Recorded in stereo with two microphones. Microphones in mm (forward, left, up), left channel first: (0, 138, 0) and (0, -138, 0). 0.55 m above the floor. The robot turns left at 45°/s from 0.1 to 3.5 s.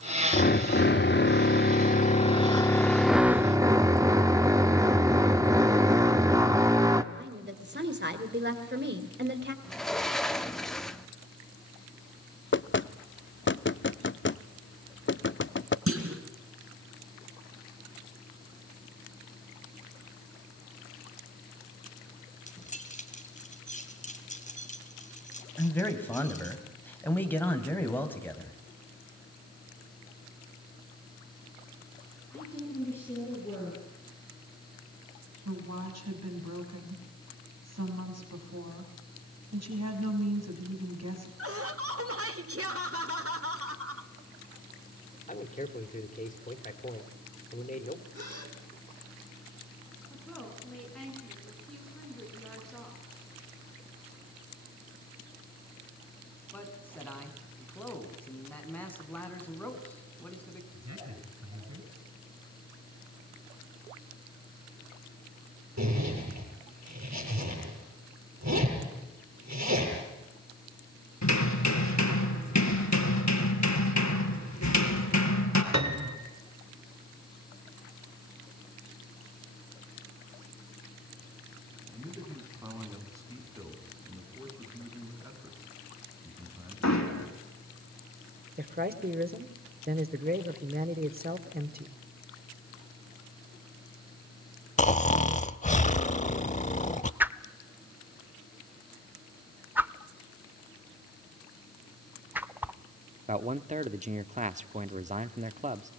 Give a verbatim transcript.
knew that the sunny side would be left for me, and the cat... I'm very fond of her, and we get on very well together. I didn't understand a word. Her watch had been broken some months before, and she had no means of even guessing. Oh my God! I went carefully through the case point by point, and we made no... The boat lay anchored a few hundred yards off. But, said I, the clothes and that mass of ladders and ropes, what is the big... If Christ be risen, then is the grave of humanity itself empty. About one-third of the junior class are going to resign from their clubs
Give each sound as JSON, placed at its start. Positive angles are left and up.
{"t": 0.3, "sound": "a drill", "azimuth_deg": 125, "distance_m": 1.0}
{"t": 7.1, "sound": "a woman speaking", "side_deg": -40, "distance_m": 2.5}
{"t": 9.6, "sound": "a sliding door", "side_deg": 0, "distance_m": 1.2}
{"t": 12.5, "sound": "knocking", "side_deg": 45, "distance_m": 0.5}
{"t": 15.9, "sound": "a clunk", "side_deg": -55, "distance_m": 3.5}
{"t": 22.5, "sound": "keys jangling", "side_deg": 25, "distance_m": 3.0}
{"t": 25.6, "sound": "a man speaking", "side_deg": 5, "distance_m": 3.0}
{"t": 32.3, "sound": "a woman speaking", "side_deg": 10, "distance_m": 8.5}
{"t": 35.5, "sound": "a woman speaking", "side_deg": -70, "distance_m": 5.0}
{"t": 41.4, "sound": "laughter", "side_deg": -55, "distance_m": 2.0}
{"t": 45.3, "sound": "a man speaking", "side_deg": 30, "distance_m": 2.0}
{"t": 48.1, "sound": "a gasp", "side_deg": -65, "distance_m": 3.5}
{"t": 50.1, "sound": "a woman speaking", "side_deg": 0, "distance_m": 7.5}
{"t": 56.5, "sound": "a man speaking", "side_deg": 5, "distance_m": 4.5}
{"t": 60.7, "sound": "a man speaking", "side_deg": -65, "distance_m": 6.5}
{"t": 65.8, "sound": "a zipper", "side_deg": -75, "distance_m": 7.0}
{"t": 71.2, "sound": "hammering", "side_deg": 80, "distance_m": 3.5}
{"t": 75.7, "sound": "a piano", "side_deg": -75, "distance_m": 2.5}
{"t": 81.9, "sound": "a man speaking", "side_deg": -10, "distance_m": 5.5}
{"t": 86.8, "sound": "hammering", "side_deg": 80, "distance_m": 3.0}
{"t": 88.6, "sound": "a man speaking", "side_deg": -35, "distance_m": 1.5}
{"t": 94.8, "sound": "snoring", "side_deg": 25, "distance_m": 0.6}
{"t": 97.2, "sound": "a whoosh", "side_deg": -5, "distance_m": 0.6}
{"t": 103.3, "sound": "a man speaking", "side_deg": -25, "distance_m": 0.8}